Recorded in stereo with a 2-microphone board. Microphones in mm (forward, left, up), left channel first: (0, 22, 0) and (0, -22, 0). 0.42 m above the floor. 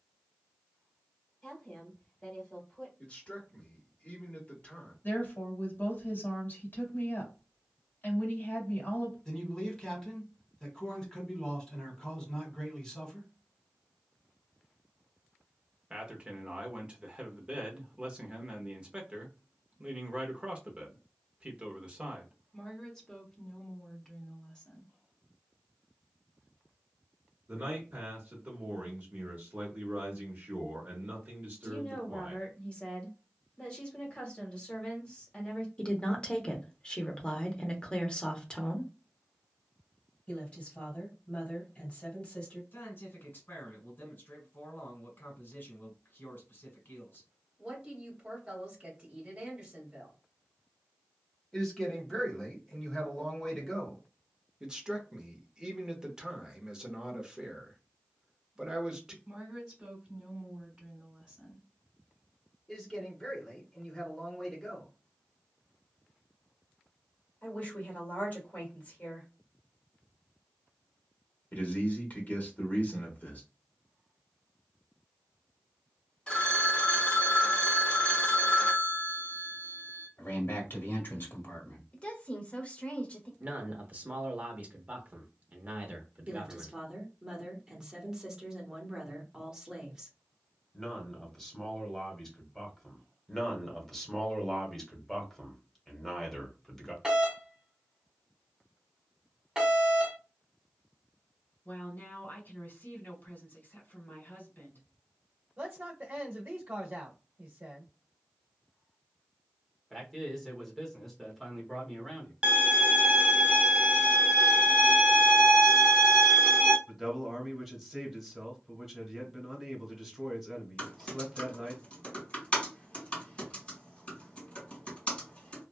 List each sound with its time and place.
1.4 s a woman speaking: 10° left (ahead or behind), 1.4 m
3.0 s a man speaking: 30° left (ahead or behind), 1.6 m
5.0 s a woman speaking: 50° left (ahead or behind), 1.6 m
9.2 s a man speaking: 15° left (ahead or behind), 1.5 m
15.9 s a man speaking: 25° right (ahead or behind), 0.7 m
22.5 s a woman speaking: 15° left (ahead or behind), 0.8 m
27.5 s a man speaking: 35° right (ahead or behind), 1.0 m
31.6 s a woman speaking: 25° left (ahead or behind), 1.4 m
35.8 s a woman speaking: 25° left (ahead or behind), 0.8 m
40.3 s a woman speaking: 30° left (ahead or behind), 1.9 m
42.7 s a man speaking: 50° left (ahead or behind), 1.9 m
47.6 s a woman speaking: 20° right (ahead or behind), 1.6 m
51.5 s a man speaking: 10° left (ahead or behind), 1.7 m
54.6 s a man speaking: 15° right (ahead or behind), 0.8 m
59.2 s a woman speaking: 10° right (ahead or behind), 1.4 m
62.7 s a man speaking: 5° left (ahead or behind), 1.0 m
67.4 s a woman speaking: 40° left (ahead or behind), 1.8 m
71.5 s a man speaking: 40° left (ahead or behind), 1.2 m
76.3 s a phone ringing: 25° left (ahead or behind), 0.6 m
80.2 s a man speaking: 60° left (ahead or behind), 1.5 m
81.9 s a woman speaking: 30° left (ahead or behind), 1.0 m
83.4 s a man speaking: 35° right (ahead or behind), 0.8 m
86.3 s a woman speaking: 15° right (ahead or behind), 1.1 m
90.7 s a man speaking: 5° left (ahead or behind), 1.1 m
93.3 s a man speaking: 10° left (ahead or behind), 1.1 m
97.0 s a doorbell: 10° right (ahead or behind), 1.5 m
101.7 s a woman speaking: 45° left (ahead or behind), 1.8 m
105.6 s a man speaking: 45° right (ahead or behind), 1.0 m
109.9 s a man speaking: 5° left (ahead or behind), 1.1 m
112.4 s a violin: 20° right (ahead or behind), 0.5 m
116.9 s a man speaking: 10° right (ahead or behind), 1.1 m
120.8 s typing on a keyboard: 30° left (ahead or behind), 1.9 m